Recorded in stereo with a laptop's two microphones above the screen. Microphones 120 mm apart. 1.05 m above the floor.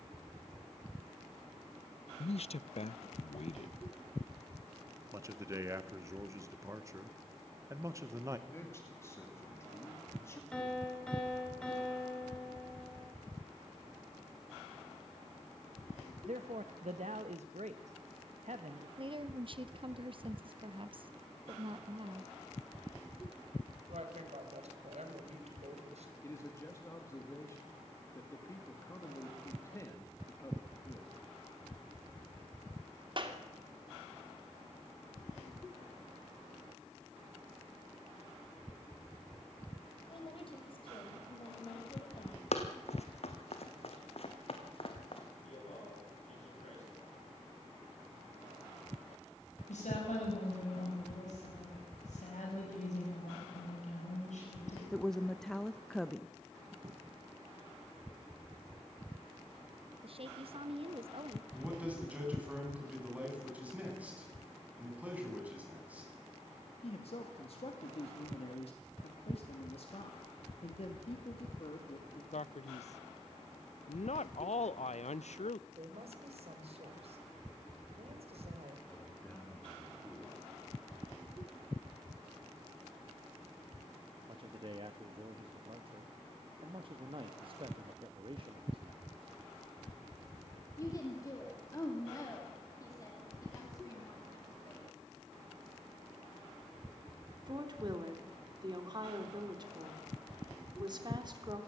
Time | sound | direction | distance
2.2 | a man speaking | 60° left (ahead or behind) | 0.5 m
5.1 | a man speaking | 25° right (ahead or behind) | 1.0 m
8.5 | a man speaking | 20° left (ahead or behind) | 2.5 m
10.5 | a piano | 5° left (ahead or behind) | 4 m
16.3 | a man speaking | 70° right (ahead or behind) | 0.9 m
19.0 | a woman speaking | 45° right (ahead or behind) | 0.8 m
23.9 | a woman speaking | 65° right (ahead or behind) | 4.5 m
26.2 | a man speaking | 25° left (ahead or behind) | 1.7 m
33.2 | a clap | 45° right (ahead or behind) | 3 m
40.0 | a woman speaking | 50° left (ahead or behind) | 5.5 m
42.5 | running footsteps | 65° left (ahead or behind) | 2.5 m
45.4 | a man speaking | 80° left | 8.5 m
49.7 | a woman speaking | 80° left | 6.5 m
54.9 | a woman speaking | 5° left (ahead or behind) | 0.5 m
56.8 | a cupboard door | 45° right (ahead or behind) | 1.3 m
60.0 | a woman speaking | 50° right (ahead or behind) | 0.9 m
61.5 | a man speaking | 10° right (ahead or behind) | 9 m
66.8 | a man speaking | 55° left (ahead or behind) | 2.5 m
72.3 | a man speaking | 70° left (ahead or behind) | 0.5 m
75.7 | a woman speaking | 60° right (ahead or behind) | 4 m
78.9 | a man speaking | 10° left (ahead or behind) | 3 m
84.3 | a man speaking | 45° right (ahead or behind) | 1.1 m
90.8 | a woman speaking | 30° left (ahead or behind) | 2.5 m
97.5 | a woman speaking | 35° right (ahead or behind) | 3.5 m